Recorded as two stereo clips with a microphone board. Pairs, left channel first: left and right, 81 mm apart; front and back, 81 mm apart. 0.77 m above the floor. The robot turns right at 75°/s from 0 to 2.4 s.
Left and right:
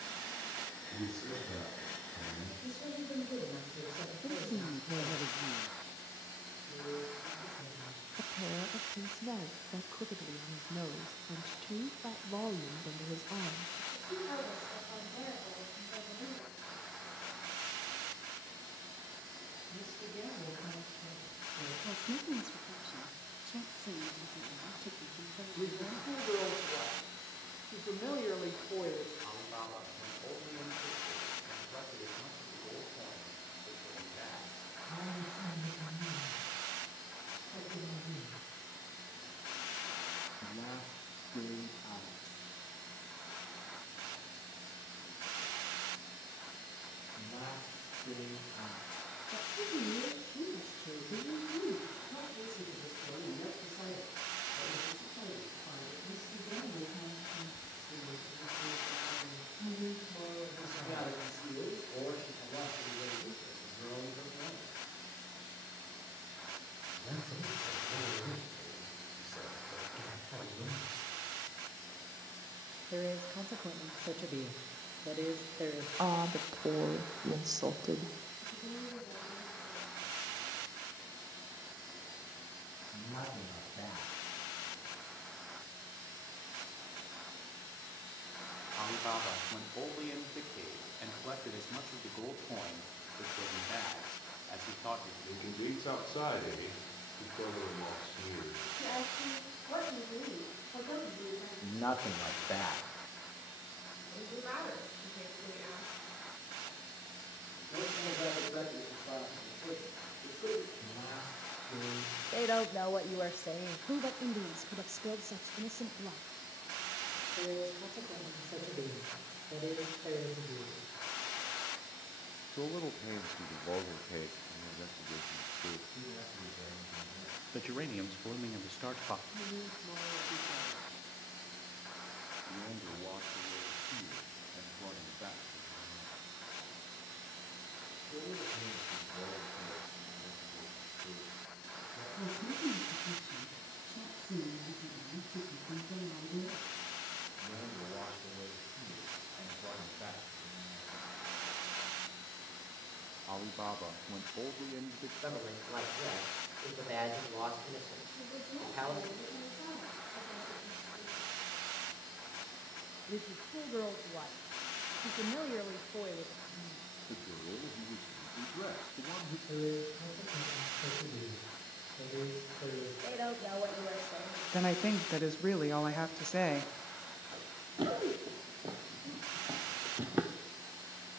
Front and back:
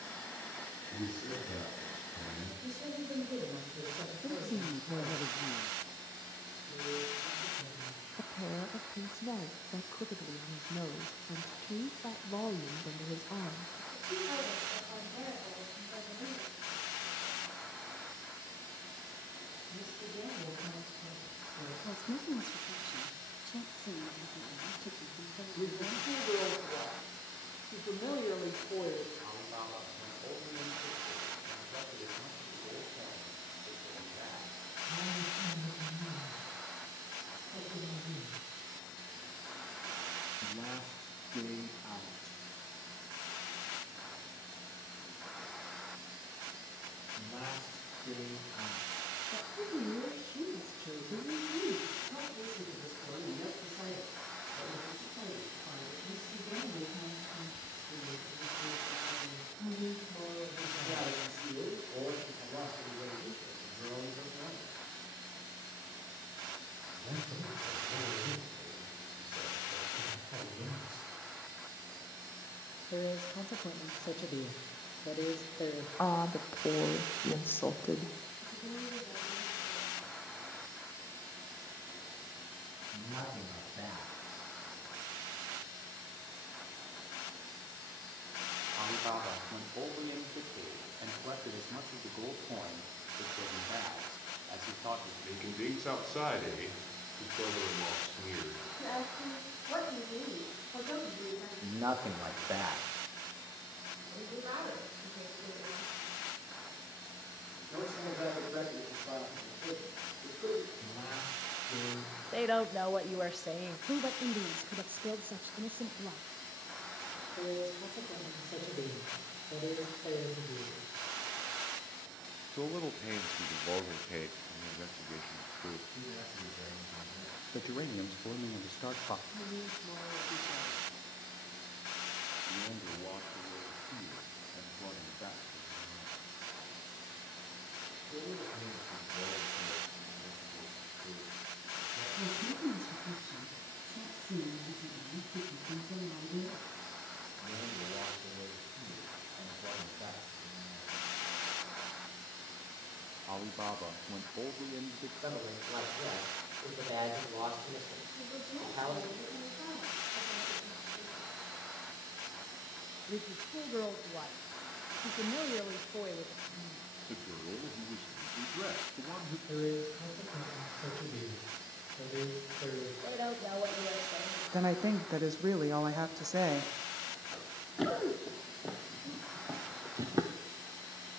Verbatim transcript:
Proceed to ahead of you. A pair of pink lights fell crookedly on his nose and two fat volumes under his arms. The two items are unbearable inside the window. Mister Gamble comes from Of making a suggestion, what thing has he ever particularly very With the two girls left, he familiarly toiled Alibaba went over the picture and collected as much of the gold coins as they could back. I understand what you mean. What did I do? Last day out. Last day out. But pretty near shoes chosen in you. How basic is this story? We have decided. But we're disappointed to find that Mister Gamble comes from the honey more of his strategy skills, or if you have lost any great business and you're only personality. I thought it was more irritating, he said, but then I hadn't noticed. There is consequently said to be. That is, there is. Ah, the poor, the insulted. The door was always closed. Nothing like that. Alibaba went boldly into the cave and collected as much of the gold coins, which was in bags, as he thought he could. Making dates outside, eh? His brother-in-law sneered. You ask me, what do you need? Or don't you believe that? Nothing like that. What does it matter? He hastily asked. No sending back a record for trial from the tape. It couldn't. Last day. They don't know what you are saying. Who but Indians could have spilled such innocent blood? There is consequently said to be. That is, there is indeed. So little pains can be vulgar take in the investigation of truth. Didn't have to be very involved. But uranium forming in the start pot. You knew tomorrow would be Friday. The anger washed away the fear and brought him back to reality. So little pains can be vulgar take in the investigation of truth. But while smoking is protection, Jack Sims has an eye to keep things alive and well. The anger washed away the fear and brought him back to reality. Alibaba went boldly into the government, like Jack, is the badge of lost innocence. The Lieutenant House became a felon, objected Magistrate. It is this schoolgirl's wife, who familiarly toy with its beauty. The girl who was neatly dressed, the one who... There is consequently said to be. That is, there is... They don't know what you are saying. Then I think that is really all I have to say.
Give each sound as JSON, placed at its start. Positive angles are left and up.
{"t": 0.9, "sound": "a man speaking", "azimuth_deg": -10, "distance_m": 7.5}
{"t": 2.6, "sound": "a woman speaking", "azimuth_deg": 130, "distance_m": 3.5}
{"t": 4.2, "sound": "a man speaking", "azimuth_deg": 45, "distance_m": 0.5}
{"t": 6.7, "sound": "a man speaking", "azimuth_deg": 115, "distance_m": 9.5}
{"t": 8.2, "sound": "a woman speaking", "azimuth_deg": -5, "distance_m": 0.7}
{"t": 13.9, "sound": "a woman speaking", "azimuth_deg": 135, "distance_m": 6.5}
{"t": 19.7, "sound": "a woman speaking", "azimuth_deg": 170, "distance_m": 5.0}
{"t": 21.8, "sound": "a woman speaking", "azimuth_deg": -10, "distance_m": 1.5}
{"t": 25.6, "sound": "a woman speaking", "azimuth_deg": 30, "distance_m": 1.7}
{"t": 29.2, "sound": "a man speaking", "azimuth_deg": 170, "distance_m": 4.0}
{"t": 34.9, "sound": "a woman speaking", "azimuth_deg": 155, "distance_m": 6.5}
{"t": 40.4, "sound": "a man speaking", "azimuth_deg": 85, "distance_m": 1.3}
{"t": 47.2, "sound": "a man speaking", "azimuth_deg": 90, "distance_m": 4.0}
{"t": 49.3, "sound": "a woman speaking", "azimuth_deg": 120, "distance_m": 9.5}
{"t": 52.1, "sound": "a woman speaking", "azimuth_deg": 120, "distance_m": 6.5}
{"t": 56.0, "sound": "a woman speaking", "azimuth_deg": 45, "distance_m": 5.0}
{"t": 59.5, "sound": "a man speaking", "azimuth_deg": 35, "distance_m": 4.0}
{"t": 60.9, "sound": "a man speaking", "azimuth_deg": 130, "distance_m": 4.0}
{"t": 67.0, "sound": "a man speaking", "azimuth_deg": 175, "distance_m": 3.5}
{"t": 72.9, "sound": "a man speaking", "azimuth_deg": -30, "distance_m": 1.2}
{"t": 76.0, "sound": "a woman speaking", "azimuth_deg": -60, "distance_m": 0.9}
{"t": 78.4, "sound": "a woman speaking", "azimuth_deg": 80, "distance_m": 5.5}
{"t": 82.9, "sound": "a man speaking", "azimuth_deg": 130, "distance_m": 9.5}
{"t": 88.8, "sound": "a man speaking", "azimuth_deg": 170, "distance_m": 2.0}
{"t": 95.2, "sound": "a man speaking", "azimuth_deg": 85, "distance_m": 2.5}
{"t": 98.8, "sound": "a woman speaking", "azimuth_deg": 70, "distance_m": 6.0}
{"t": 101.6, "sound": "a man speaking", "azimuth_deg": 140, "distance_m": 1.5}
{"t": 104.1, "sound": "a woman speaking", "azimuth_deg": 175, "distance_m": 4.0}
{"t": 107.7, "sound": "a man speaking", "azimuth_deg": 120, "distance_m": 10.0}
{"t": 110.8, "sound": "a man speaking", "azimuth_deg": 75, "distance_m": 4.5}
{"t": 112.3, "sound": "a woman speaking", "azimuth_deg": 95, "distance_m": 0.5}
{"t": 113.9, "sound": "a woman speaking", "azimuth_deg": -125, "distance_m": 0.7}
{"t": 117.3, "sound": "a man speaking", "azimuth_deg": -30, "distance_m": 2.5}
{"t": 122.5, "sound": "a man speaking", "azimuth_deg": 80, "distance_m": 0.6}
{"t": 125.9, "sound": "a man speaking", "azimuth_deg": 100, "distance_m": 5.0}
{"t": 127.5, "sound": "a man speaking", "azimuth_deg": 5, "distance_m": 0.7}
{"t": 129.3, "sound": "a man speaking", "azimuth_deg": 25, "distance_m": 1.6}
{"t": 132.5, "sound": "a man speaking", "azimuth_deg": -30, "distance_m": 1.6}
{"t": 138.1, "sound": "a man speaking", "azimuth_deg": 130, "distance_m": 6.5}
{"t": 142.2, "sound": "a woman speaking", "azimuth_deg": 120, "distance_m": 9.0}
{"t": 147.4, "sound": "a man speaking", "azimuth_deg": -170, "distance_m": 3.5}
{"t": 153.3, "sound": "a man speaking", "azimuth_deg": -145, "distance_m": 0.6}
{"t": 155.2, "sound": "a man speaking", "azimuth_deg": -160, "distance_m": 2.5}
{"t": 158.1, "sound": "a woman speaking", "azimuth_deg": 95, "distance_m": 8.0}
{"t": 163.1, "sound": "a woman speaking", "azimuth_deg": 55, "distance_m": 0.8}
{"t": 167.1, "sound": "a man speaking", "azimuth_deg": 100, "distance_m": 1.1}
{"t": 169.5, "sound": "a man speaking", "azimuth_deg": 75, "distance_m": 3.5}
{"t": 173.0, "sound": "a woman speaking", "azimuth_deg": -145, "distance_m": 2.0}
{"t": 174.5, "sound": "a woman speaking", "azimuth_deg": 170, "distance_m": 0.7}
{"t": 177.3, "sound": "running footsteps", "azimuth_deg": -80, "distance_m": 2.0}